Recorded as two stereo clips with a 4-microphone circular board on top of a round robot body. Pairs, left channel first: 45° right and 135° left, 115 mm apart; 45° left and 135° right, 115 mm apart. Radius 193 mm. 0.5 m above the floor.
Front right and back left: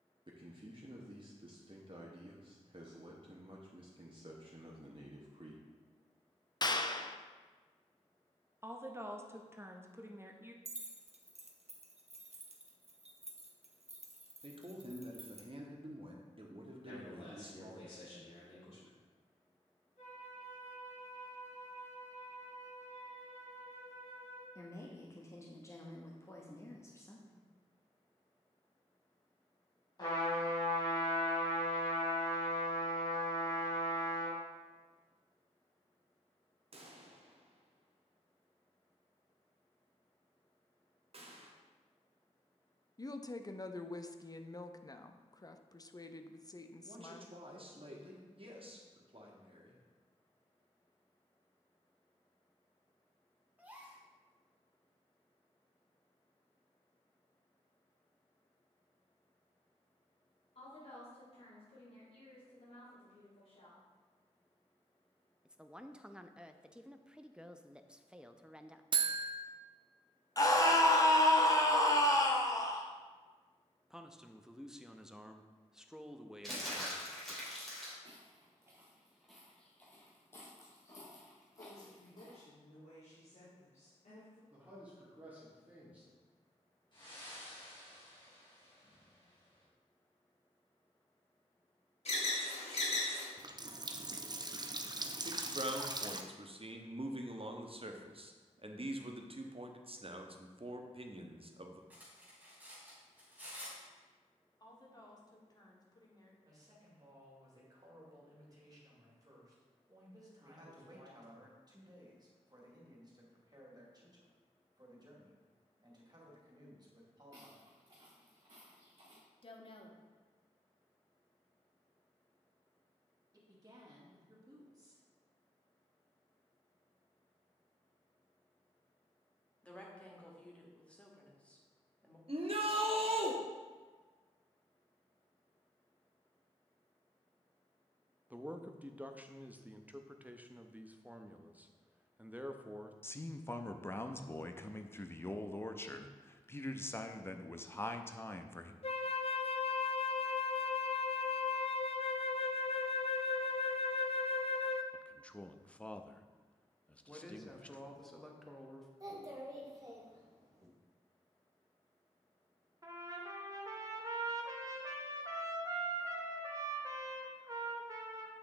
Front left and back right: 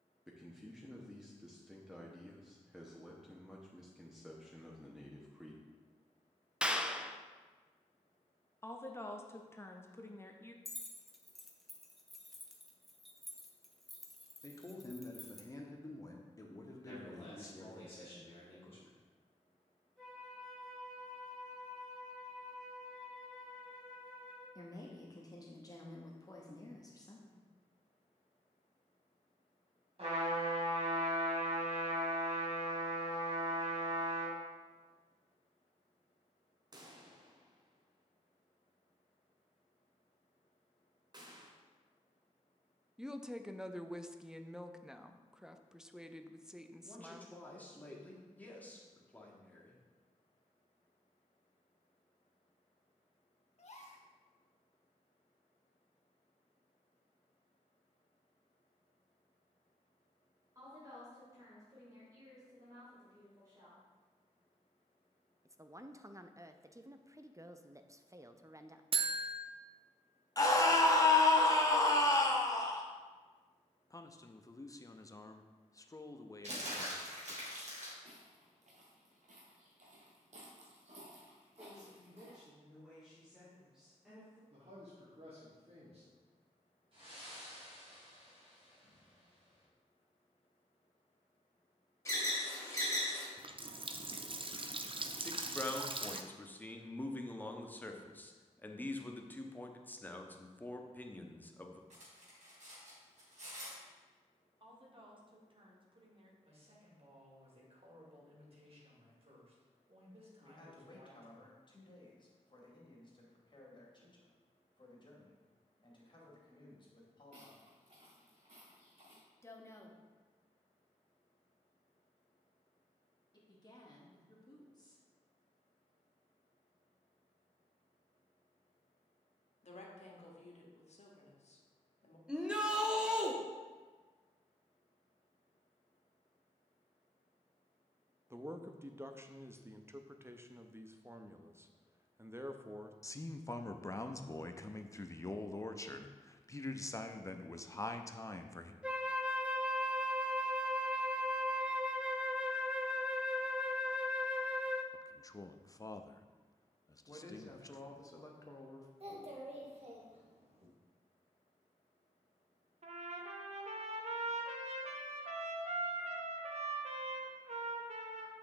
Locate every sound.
0.3 s a man speaking: 140° left, 1.2 m
6.6 s a clap: 60° right, 0.8 m
8.6 s a woman speaking: 90° left, 1.1 m
10.7 s keys jangling: 135° left, 1.2 m
14.4 s a man speaking: 100° left, 1.1 m
16.8 s a man speaking: 25° right, 2.5 m
20.0 s a flute: 45° right, 3.5 m
24.6 s a woman speaking: 5° left, 1.2 m
30.0 s a trumpet: 100° right, 2.5 m
36.7 s a pop: 170° left, 1.1 m
43.0 s a woman speaking: 55° right, 0.7 m
46.9 s a man speaking: 120° left, 1.8 m
53.6 s a gasp: 60° left, 1.4 m
60.5 s a woman speaking: 75° right, 3 m
65.5 s a woman speaking: 150° right, 0.7 m
68.9 s a buzzer: 175° right, 0.5 m
70.4 s a scream: straight ahead, 1.7 m
73.9 s a man speaking: 55° left, 0.8 m
76.4 s crumpling: 130° right, 3.5 m
78.0 s footsteps: straight behind, 0.9 m; by 82.4 s 100° right, 2.5 m
81.6 s a woman speaking: 50° right, 2.5 m
84.5 s a man speaking: 150° right, 2.5 m
86.9 s breathing: 90° right, 3.5 m
92.0 s an alarm: 25° right, 3 m
93.4 s a running tap: 175° right, 0.6 m
95.2 s a man speaking: 115° left, 1.0 m
101.9 s cutlery clinking: 150° right, 3 m
104.6 s a woman speaking: 100° right, 1.9 m
106.4 s a man speaking: 170° right, 2.5 m
110.4 s a man speaking: 85° left, 2.5 m
117.3 s footsteps: 165° right, 3.5 m; by 119.2 s 175° right, 2.5 m
119.4 s a woman speaking: 20° right, 1.4 m
123.3 s a woman speaking: 85° left, 1.8 m
129.6 s a woman speaking: 35° left, 1.7 m
132.3 s a shout: 145° left, 1.8 m
138.3 s a man speaking: 170° right, 0.8 m
143.0 s a man speaking: 5° left, 0.8 m
148.8 s a flute: 55° right, 0.7 m
154.9 s a man speaking: 25° left, 0.7 m
157.1 s a man speaking: 40° left, 1.4 m
159.0 s a child speaking: 165° right, 2 m
162.8 s a trumpet: 165° right, 0.9 m